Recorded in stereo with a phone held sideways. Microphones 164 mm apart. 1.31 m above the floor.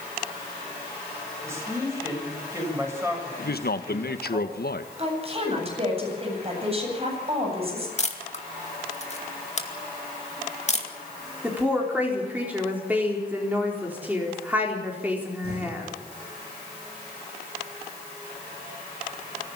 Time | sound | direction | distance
1.4 | a man speaking | 15° right (ahead or behind) | 8 m
3.4 | a man speaking | 70° left (ahead or behind) | 1.5 m
5.0 | a woman speaking | 35° right (ahead or behind) | 8 m
8.0 | a camera shutter | 40° left (ahead or behind) | 2.5 m
11.4 | a woman speaking | 10° right (ahead or behind) | 4.5 m
15.4 | an explosion | 85° right | 7.5 m